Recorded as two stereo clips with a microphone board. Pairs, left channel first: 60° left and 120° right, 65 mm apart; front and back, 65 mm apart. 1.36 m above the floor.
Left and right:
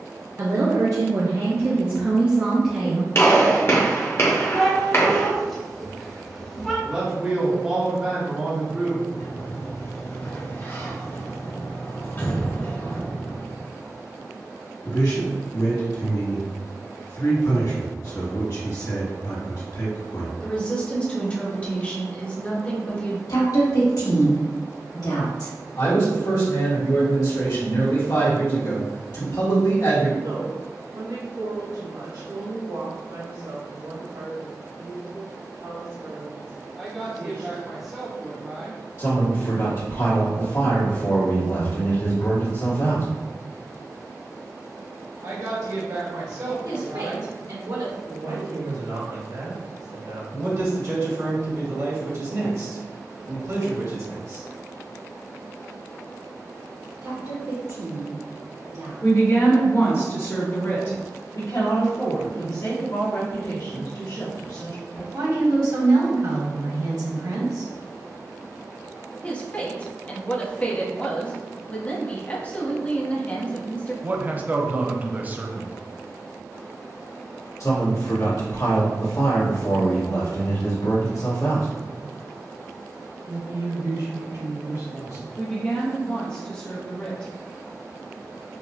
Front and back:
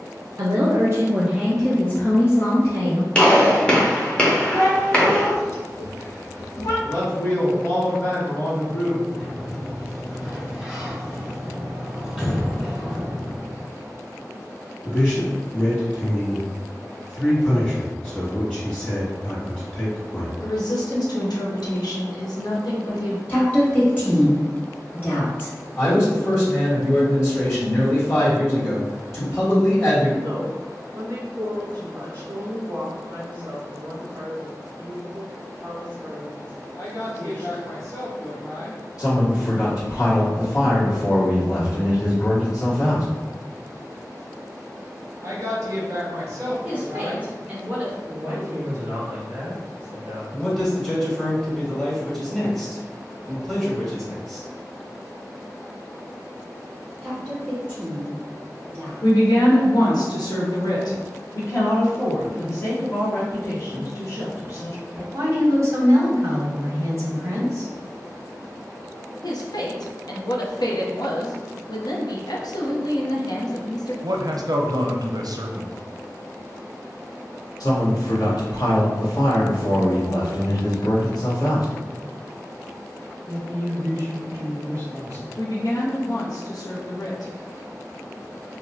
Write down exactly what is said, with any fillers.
A little urchin would hang to his pony's long tail. Left wheel forward back along the groove. The bishop read to me three punishments, of which he said I could take one. The resistance to interpretation is nothing but the... Chapter fifteen. Doubt. I was the first man of your administration nearly five years ago to publicly advocate... No. When they pull too much, only walk by myself in one part of the beautiful palace grounds. I got to get back myself, didn't I? Someone forgot to pile up the fire before we left, and it has burned itself out. I got to get back myself. Is right. And what if... Why do you was not like that? What does the judge affirm to be the life which is next, and the pleasure which is next? Chapter fifteen. We began at once to serve the writ. We cannot afford, for the sake of our reputations, to shelter such... Why do you look so melancholy, my handsome prince? His fate, and what a fate it was, would then be absolutely in the hands of Mister... What hast thou done unto thy servant? Someone forgot to pile up the fire before we left, and it has burned itself out. We began at once to serve the writ.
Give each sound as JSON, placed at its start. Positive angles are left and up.
{"t": 0.4, "sound": "a woman speaking", "azimuth_deg": -160, "distance_m": 0.7}
{"t": 3.1, "sound": "a gunshot", "azimuth_deg": 65, "distance_m": 0.9}
{"t": 4.5, "sound": "a cat meowing", "azimuth_deg": -25, "distance_m": 1.2}
{"t": 6.8, "sound": "a man speaking", "azimuth_deg": -45, "distance_m": 0.9}
{"t": 9.1, "sound": "a sliding door", "azimuth_deg": 95, "distance_m": 0.8}
{"t": 14.8, "sound": "a man speaking", "azimuth_deg": 65, "distance_m": 1.7}
{"t": 20.4, "sound": "a woman speaking", "azimuth_deg": -10, "distance_m": 1.1}
{"t": 23.3, "sound": "a woman speaking", "azimuth_deg": 60, "distance_m": 1.6}
{"t": 25.8, "sound": "a man speaking", "azimuth_deg": 50, "distance_m": 1.5}
{"t": 30.2, "sound": "a woman speaking", "azimuth_deg": -130, "distance_m": 1.9}
{"t": 36.8, "sound": "a woman speaking", "azimuth_deg": -35, "distance_m": 0.8}
{"t": 39.0, "sound": "a man speaking", "azimuth_deg": 35, "distance_m": 1.5}
{"t": 45.2, "sound": "a woman speaking", "azimuth_deg": -145, "distance_m": 1.2}
{"t": 46.6, "sound": "a woman speaking", "azimuth_deg": -110, "distance_m": 1.5}
{"t": 48.1, "sound": "a man speaking", "azimuth_deg": -130, "distance_m": 1.7}
{"t": 50.3, "sound": "a man speaking", "azimuth_deg": -90, "distance_m": 1.9}
{"t": 57.0, "sound": "a woman speaking", "azimuth_deg": -105, "distance_m": 1.9}
{"t": 59.0, "sound": "a woman speaking", "azimuth_deg": 10, "distance_m": 1.2}
{"t": 61.4, "sound": "a woman speaking", "azimuth_deg": 40, "distance_m": 0.9}
{"t": 65.1, "sound": "a woman speaking", "azimuth_deg": -135, "distance_m": 1.2}
{"t": 69.2, "sound": "a woman speaking", "azimuth_deg": -10, "distance_m": 0.7}
{"t": 74.0, "sound": "a man speaking", "azimuth_deg": 175, "distance_m": 0.5}
{"t": 77.6, "sound": "a man speaking", "azimuth_deg": 20, "distance_m": 1.2}
{"t": 83.3, "sound": "a man speaking", "azimuth_deg": -135, "distance_m": 1.9}
{"t": 85.4, "sound": "a woman speaking", "azimuth_deg": -15, "distance_m": 0.7}